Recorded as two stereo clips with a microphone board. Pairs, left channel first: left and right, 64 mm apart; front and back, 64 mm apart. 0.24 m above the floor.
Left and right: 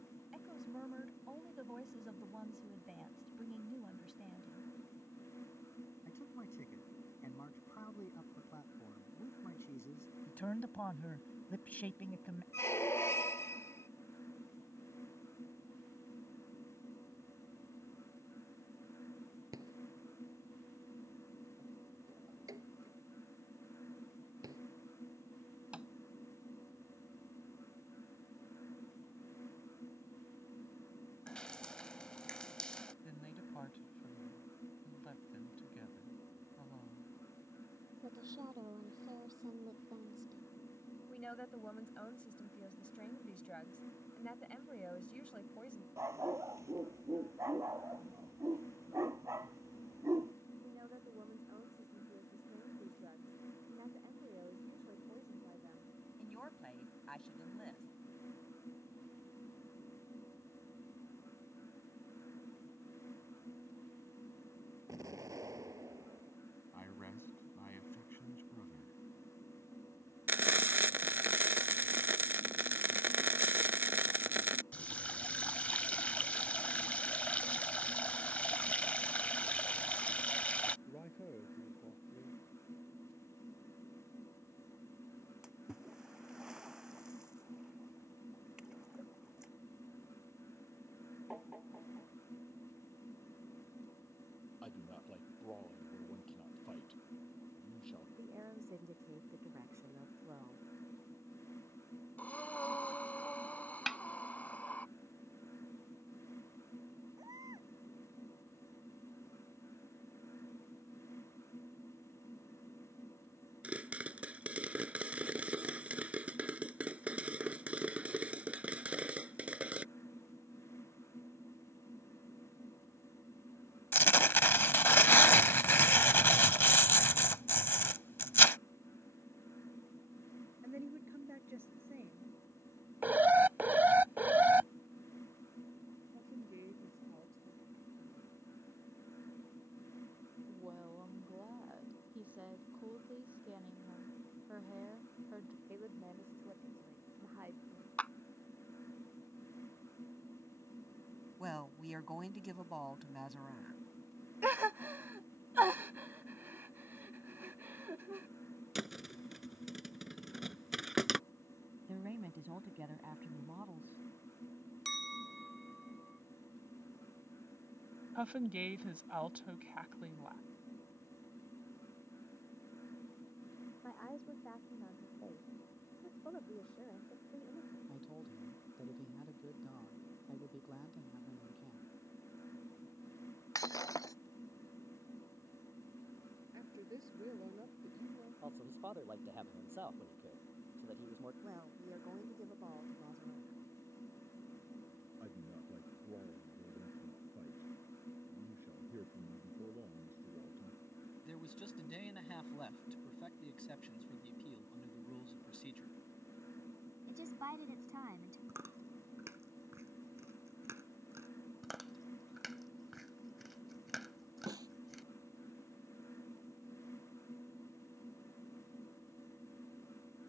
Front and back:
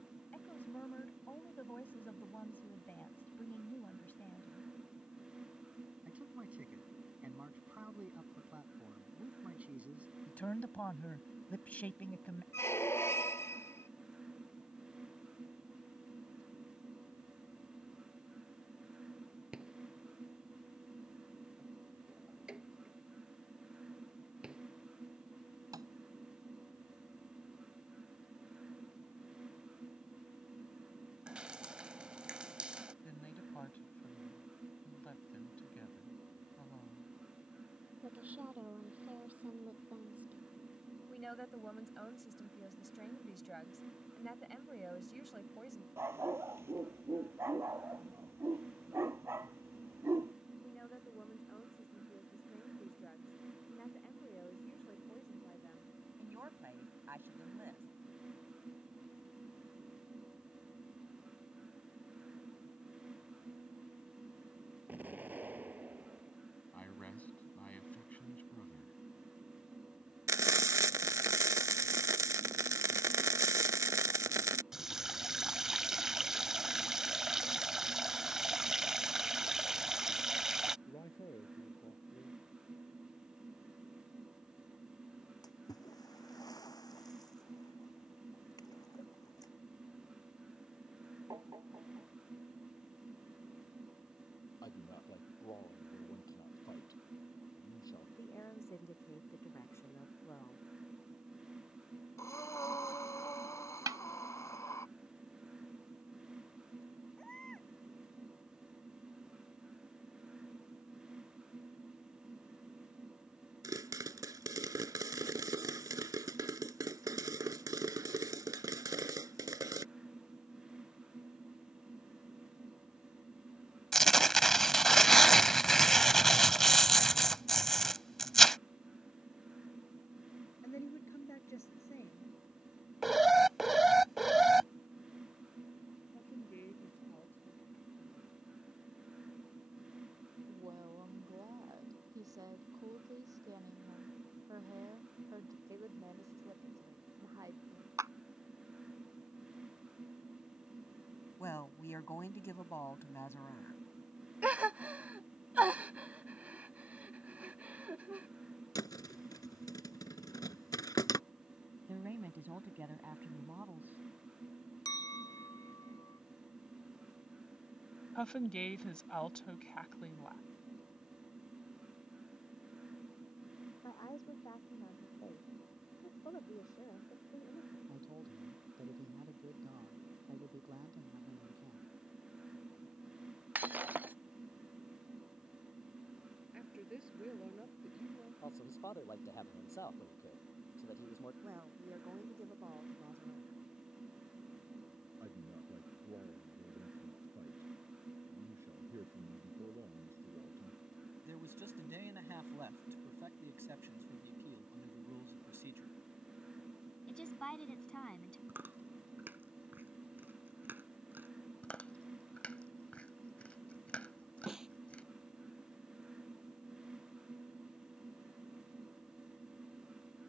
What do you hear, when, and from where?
0.3 s a woman speaking: 15° right
6.0 s a man speaking: 120° left
10.3 s a man speaking: 50° left
12.5 s a squeak: 45° left
19.5 s a rattle: 105° right
25.7 s tapping: 160° right
31.3 s dripping: 140° left
33.0 s a woman speaking: 45° left
38.0 s a woman speaking: 110° right
41.1 s a woman speaking: 95° left
46.0 s a dog barking: 130° right
50.6 s a woman speaking: 80° right
56.2 s a woman speaking: 160° left
64.9 s an explosion: 115° right
66.7 s a man speaking: 55° left
70.3 s frying: 145° right
74.7 s a running tap: 115° left
80.9 s a man speaking: 20° left
85.4 s a splash: 10° right
91.3 s tapping: 165° right
94.6 s a man speaking: 10° left
98.2 s a woman speaking: 45° right
102.2 s breathing: 30° left
103.9 s a snare drum: straight behind
107.2 s a baby crying: 75° right
113.6 s a pop: 160° right
123.9 s tearing paper: 80° left
130.6 s a woman speaking: 40° right
133.0 s an alarm: 100° right
136.1 s a woman speaking: 60° right
140.5 s a woman speaking: 155° right
145.7 s a woman speaking: 145° right
148.0 s a clap: 155° left
151.4 s a woman speaking: straight ahead
154.4 s a gasp: 125° right
158.8 s a thud: 5° right
161.9 s a woman speaking: 135° right
164.8 s a clink: straight ahead
168.2 s a woman speaking: 60° right
173.8 s a woman speaking: 15° left
177.9 s a man speaking: straight behind
183.6 s breaking glass: 120° left
186.5 s a woman speaking: 105° right
188.4 s a man speaking: 35° right
191.4 s a woman speaking: 130° right
195.2 s a man speaking: 140° right
201.2 s a man speaking: 155° left
207.1 s a woman speaking: 75° right
208.5 s chewing: 125° right
211.6 s chewing: straight ahead
214.5 s a snare drum: 100° right